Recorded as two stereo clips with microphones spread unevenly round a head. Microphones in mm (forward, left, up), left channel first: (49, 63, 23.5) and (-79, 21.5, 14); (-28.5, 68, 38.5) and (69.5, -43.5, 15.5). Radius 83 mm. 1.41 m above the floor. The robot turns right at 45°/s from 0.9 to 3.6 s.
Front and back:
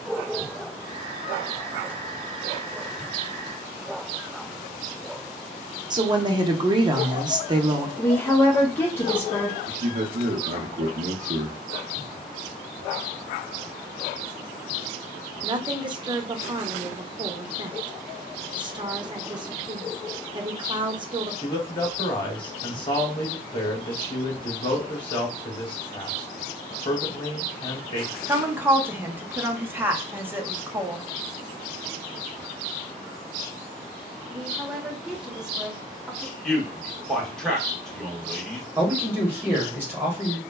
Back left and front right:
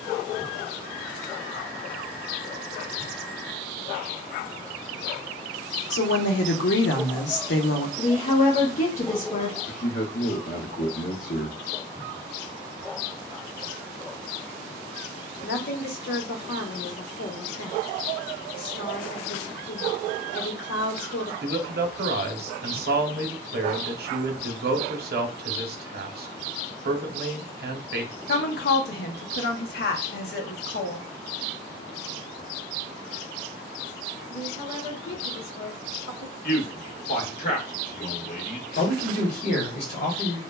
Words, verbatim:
So when they had agreed on this, they will. We, however, give to this bird. See, that's it. Adequate, no sir. Nothing disturbed the harmony of the whole effect. The stars had disappeared. Heavy clouds filled it. She lifted up her eyes and solemnly declared that she would devote herself to this task, fervently and faithfully. Someone called to him to put on his hat, as it was cold. We shall ever give to this bird. Excuse me, fine track, young ladies. All we can do here is to offer you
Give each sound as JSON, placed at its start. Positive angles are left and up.
{"t": 5.9, "sound": "a woman speaking", "azimuth_deg": 140, "distance_m": 0.7}
{"t": 8.0, "sound": "a woman speaking", "azimuth_deg": 90, "distance_m": 0.7}
{"t": 9.7, "sound": "a man speaking", "azimuth_deg": 170, "distance_m": 0.7}
{"t": 15.4, "sound": "a woman speaking", "azimuth_deg": 145, "distance_m": 0.8}
{"t": 21.4, "sound": "a man speaking", "azimuth_deg": -45, "distance_m": 0.8}
{"t": 28.3, "sound": "a woman speaking", "azimuth_deg": 120, "distance_m": 0.7}
{"t": 34.3, "sound": "a woman speaking", "azimuth_deg": 115, "distance_m": 0.9}
{"t": 36.4, "sound": "a man speaking", "azimuth_deg": 105, "distance_m": 1.6}
{"t": 38.8, "sound": "a man speaking", "azimuth_deg": 125, "distance_m": 1.2}